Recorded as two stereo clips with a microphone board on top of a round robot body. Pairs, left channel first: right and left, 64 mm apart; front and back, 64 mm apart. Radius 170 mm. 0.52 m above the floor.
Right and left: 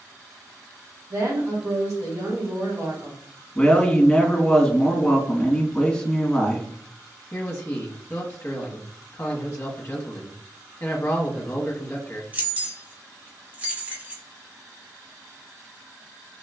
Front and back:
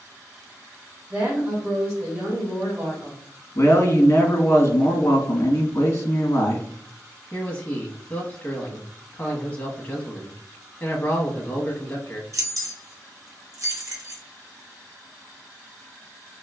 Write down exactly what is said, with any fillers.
Then uprose the young Lord of Arkell. "Well, you never was more welcome any place in your life." Here was he, Philip Sterling, calling himself a gentleman, in a brawl with a vulgar conductor.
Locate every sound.
1.1 s a woman speaking: 120° left, 1.5 m
3.5 s a man speaking: 20° right, 1.5 m
7.3 s a man speaking: 55° right, 0.9 m
12.3 s keys jangling: 150° left, 1.1 m